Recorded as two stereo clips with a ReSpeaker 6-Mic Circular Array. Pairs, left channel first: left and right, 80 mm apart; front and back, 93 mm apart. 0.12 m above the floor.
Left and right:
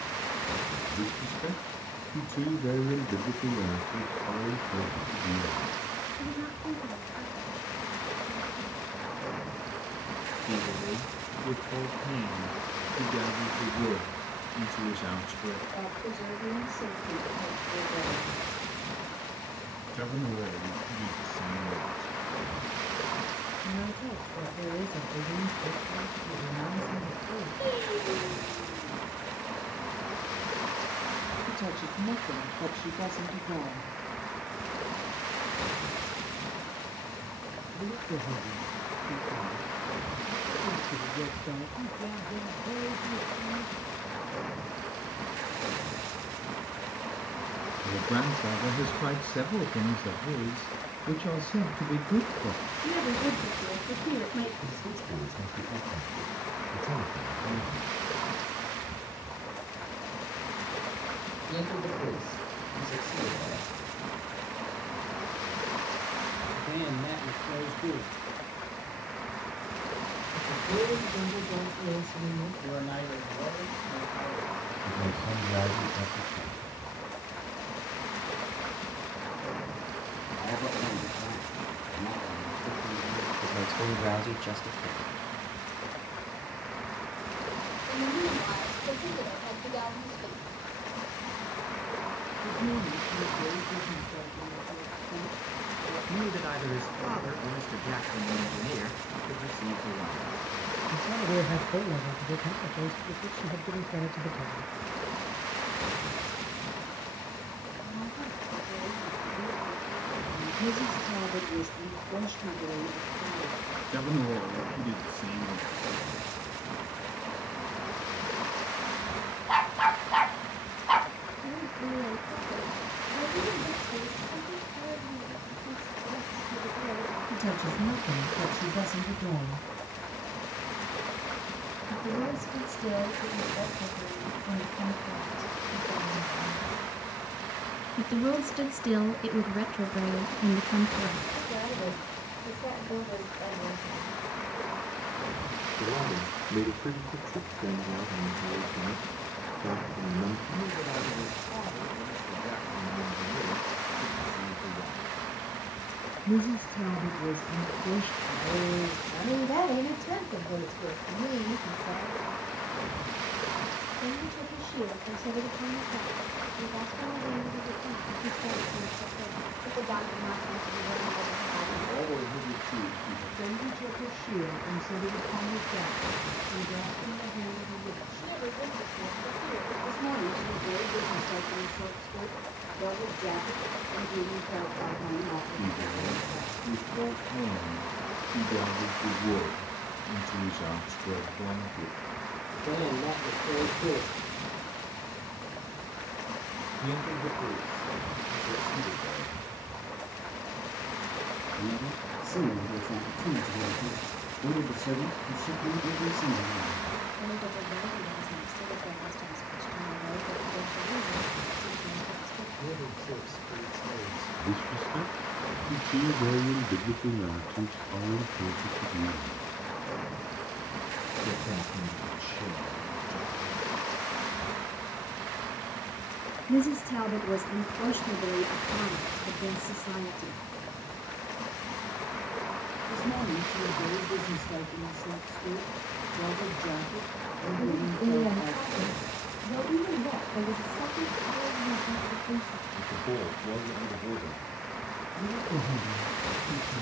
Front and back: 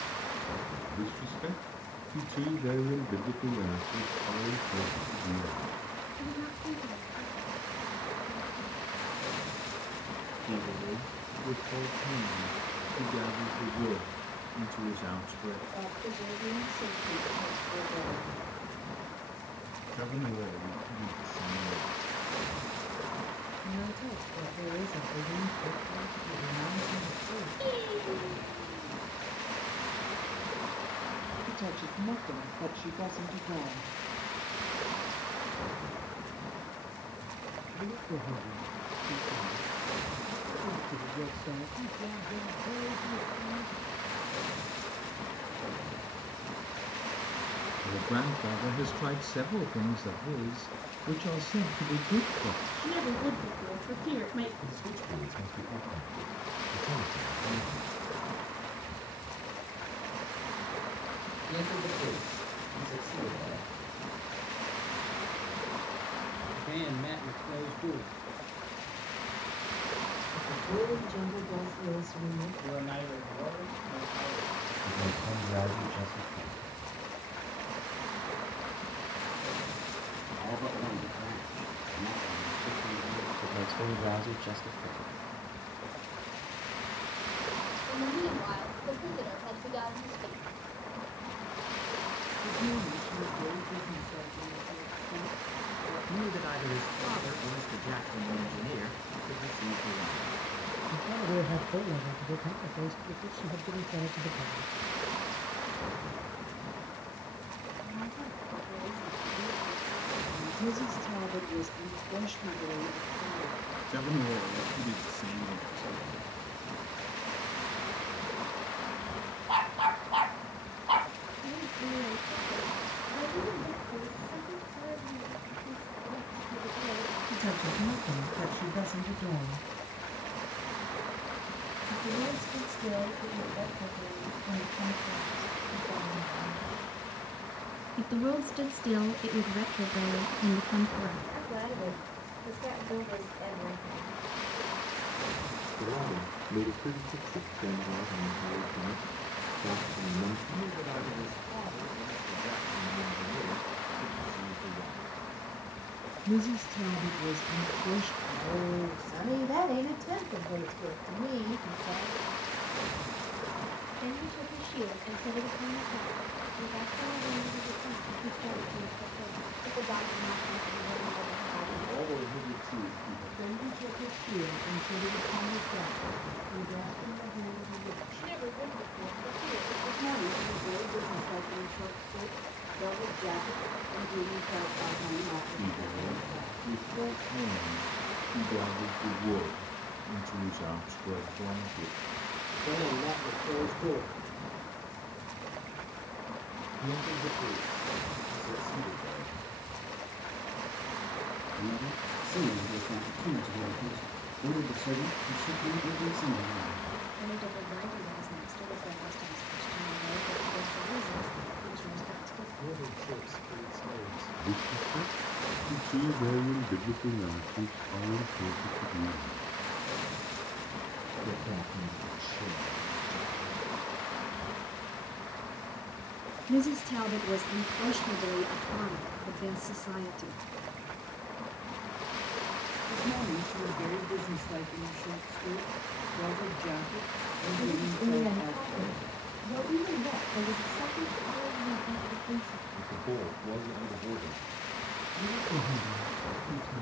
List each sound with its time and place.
0.9 s a man speaking: 120° left, 1.8 m
6.2 s a woman speaking: 60° right, 1.4 m
10.5 s a man speaking: 170° right, 1.8 m
15.7 s a woman speaking: 125° left, 7 m
19.9 s a man speaking: 5° left, 1.4 m
23.6 s a woman speaking: 45° left, 1.4 m
27.6 s singing: 145° left, 4 m
31.5 s a woman speaking: 110° right, 4 m
37.7 s a man speaking: 160° right, 2.5 m
41.8 s a man speaking: 105° left, 1.3 m
47.8 s a man speaking: 80° left, 1.1 m
52.7 s a woman speaking: 100° left, 1.7 m
54.6 s a man speaking: 55° right, 2 m
61.5 s a man speaking: 100° left, 5 m
66.5 s a man speaking: 70° right, 1.6 m
70.3 s a woman speaking: 85° right, 3.5 m
72.6 s a man speaking: 95° left, 4 m
74.8 s a man speaking: 85° left, 3 m
80.4 s a man speaking: 115° left, 8 m
83.4 s a man speaking: 175° right, 2 m
87.9 s a woman speaking: 95° left, 4 m
92.4 s a woman speaking: 85° left, 4.5 m
96.1 s a man speaking: 135° right, 1.7 m
100.9 s a man speaking: 165° left, 2 m
107.8 s a woman speaking: 95° left, 7 m
110.6 s a woman speaking: 90° right, 2.5 m
113.9 s a man speaking: 85° right, 1.2 m
119.5 s a dog barking: 175° left, 1.1 m
121.4 s a woman speaking: 115° right, 2.5 m
127.3 s a woman speaking: 55° left, 1.8 m
131.9 s a woman speaking: 135° left, 6 m
138.0 s a woman speaking: 140° right, 1.1 m
141.3 s a woman speaking: 120° left, 8.5 m
145.8 s a man speaking: 135° right, 4.5 m
150.5 s a man speaking: 125° left, 2.0 m
156.3 s a woman speaking: 110° left, 1.1 m
158.3 s a woman speaking: 125° left, 6 m
164.0 s a woman speaking: 110° right, 2.5 m
169.7 s a woman speaking: 130° right, 4.5 m
171.7 s a man speaking: 125° left, 4.5 m
173.4 s a woman speaking: 165° left, 2.5 m
178.1 s a woman speaking: 90° left, 3 m
179.8 s a woman speaking: 105° left, 6 m
185.6 s a man speaking: 120° left, 3 m
192.5 s a man speaking: 115° left, 9.5 m
196.8 s a man speaking: 45° right, 1.6 m
201.6 s a man speaking: 105° left, 2 m
207.2 s a woman speaking: 85° right, 2 m
212.6 s a man speaking: 95° left, 2.5 m
214.4 s a man speaking: 40° right, 1.1 m
221.2 s a man speaking: 155° right, 2 m
226.5 s a woman speaking: 80° left, 1.5 m
232.9 s a woman speaking: 100° left, 2.5 m
237.6 s a woman speaking: 95° left, 9 m
242.8 s a man speaking: 140° left, 2.0 m
245.2 s a man speaking: 165° left, 4 m